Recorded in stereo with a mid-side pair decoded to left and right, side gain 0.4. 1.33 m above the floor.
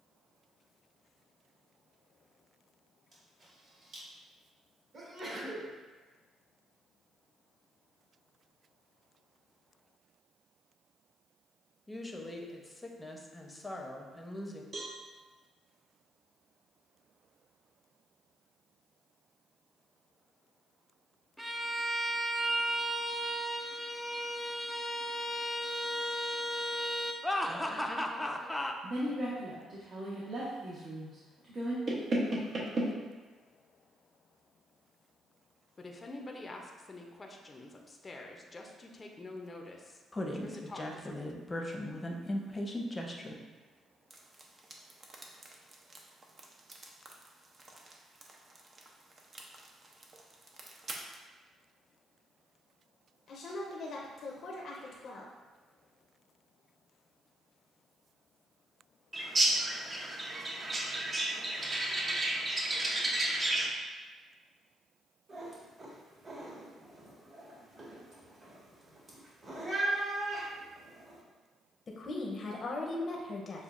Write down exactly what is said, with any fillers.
Usually it's sickness and sorrow and losing. Then he recollected how he had left these rooms to go in. But if anybody asks any questions upstairs, just you take no notice. Pudding, ejaculated Bertram with an impatient gesture. I shall not give it up till a quarter after twelve. The Queen had already met her death.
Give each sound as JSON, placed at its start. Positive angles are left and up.
{"t": 3.1, "sound": "a camera shutter", "azimuth_deg": -55, "distance_m": 1.9}
{"t": 4.9, "sound": "a sneeze", "azimuth_deg": -45, "distance_m": 2.0}
{"t": 11.9, "sound": "a woman speaking", "azimuth_deg": 20, "distance_m": 0.8}
{"t": 14.7, "sound": "a cowbell", "azimuth_deg": -50, "distance_m": 1.3}
{"t": 21.4, "sound": "a violin", "azimuth_deg": -5, "distance_m": 0.5}
{"t": 27.2, "sound": "laughter", "azimuth_deg": 10, "distance_m": 0.6}
{"t": 28.8, "sound": "a woman speaking", "azimuth_deg": -45, "distance_m": 1.1}
{"t": 31.9, "sound": "knocking", "azimuth_deg": -50, "distance_m": 0.9}
{"t": 35.8, "sound": "a woman speaking", "azimuth_deg": 30, "distance_m": 0.6}
{"t": 40.1, "sound": "a woman speaking", "azimuth_deg": 25, "distance_m": 0.8}
{"t": 44.1, "sound": "frying", "azimuth_deg": -40, "distance_m": 0.7}
{"t": 53.3, "sound": "a woman speaking", "azimuth_deg": 65, "distance_m": 0.7}
{"t": 59.1, "sound": "a bird", "azimuth_deg": -30, "distance_m": 0.8}
{"t": 65.3, "sound": "a cat meowing", "azimuth_deg": -35, "distance_m": 1.6}
{"t": 71.9, "sound": "a woman speaking", "azimuth_deg": 45, "distance_m": 0.7}